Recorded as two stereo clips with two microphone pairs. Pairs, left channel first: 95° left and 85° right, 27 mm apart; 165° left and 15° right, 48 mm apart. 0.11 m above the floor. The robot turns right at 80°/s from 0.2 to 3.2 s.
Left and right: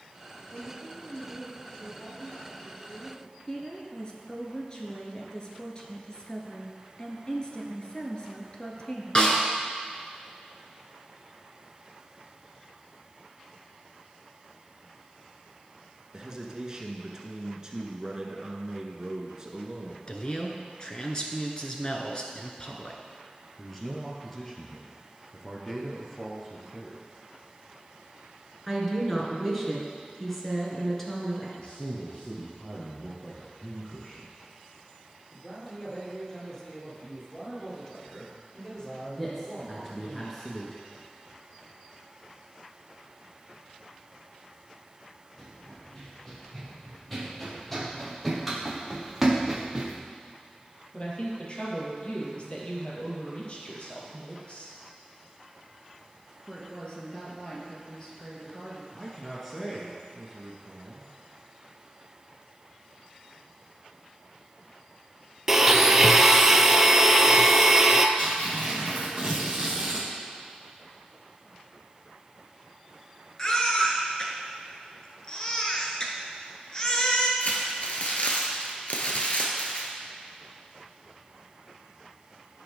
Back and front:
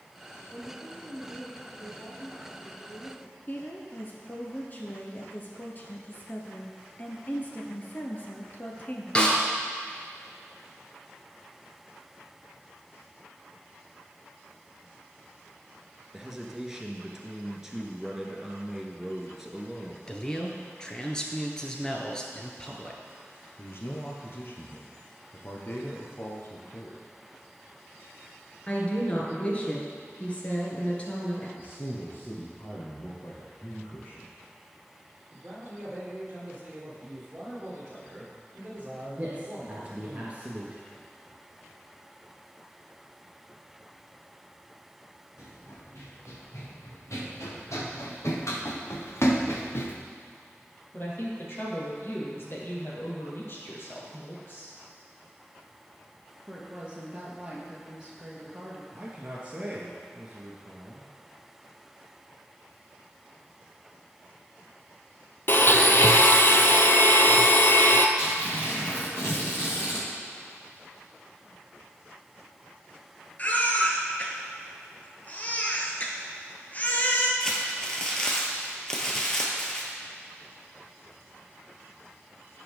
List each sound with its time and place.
0.5 s a woman speaking: 90° right, 2.5 m; by 3.4 s 125° left, 2.5 m
3.5 s a woman speaking: 135° left, 1.4 m
9.2 s a snare drum: 115° left, 1.4 m
16.1 s a man speaking: 80° right, 1.1 m
20.1 s a man speaking: 105° left, 1.2 m
23.6 s a man speaking: 175° left, 1.9 m
28.7 s a woman speaking: 165° left, 1.8 m
31.6 s a man speaking: 130° left, 2.5 m
35.3 s a man speaking: 30° left, 3 m
39.2 s a man speaking: 20° left, 1.4 m
45.4 s running footsteps: 170° left, 3.5 m; by 50.0 s 155° right, 1.2 m
50.9 s a woman speaking: 140° left, 2.5 m
56.5 s a woman speaking: 50° left, 2.5 m
58.9 s a man speaking: 25° left, 1.4 m
65.5 s a blender: 160° right, 0.6 m
68.2 s tearing paper: 155° right, 3.5 m
73.4 s a baby crying: 140° left, 1.2 m
77.4 s crumpling: 90° left, 1.4 m